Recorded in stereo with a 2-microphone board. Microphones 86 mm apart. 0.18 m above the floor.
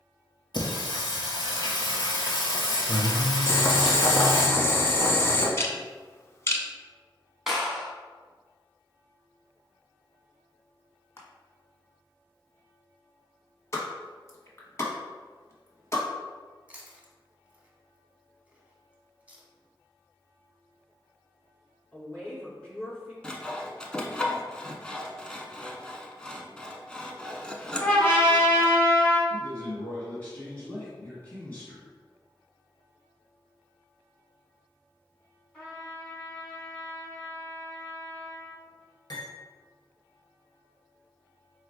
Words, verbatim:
A wave of pure feeling. Lives in Royal Exchange Lane near King Street.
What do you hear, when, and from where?
0.5 s singing: 60° left (ahead or behind), 1.0 m
3.5 s boiling: 30° left (ahead or behind), 0.8 m
5.6 s ticking: 35° left (ahead or behind), 0.5 m
7.5 s a clap: 5° right (ahead or behind), 1.2 m
11.2 s crushing: 30° left (ahead or behind), 1.4 m
13.7 s a pop: 35° left (ahead or behind), 1.0 m
16.7 s chewing: 20° right (ahead or behind), 0.8 m
21.9 s a woman speaking: 10° left (ahead or behind), 1.8 m
23.2 s sawing: 10° left (ahead or behind), 0.5 m
27.8 s a trumpet: 20° left (ahead or behind), 0.9 m
29.3 s a man speaking: 20° left (ahead or behind), 1.5 m
35.5 s a trumpet: 5° left (ahead or behind), 1.4 m
39.1 s cutlery clinking: 50° left (ahead or behind), 1.8 m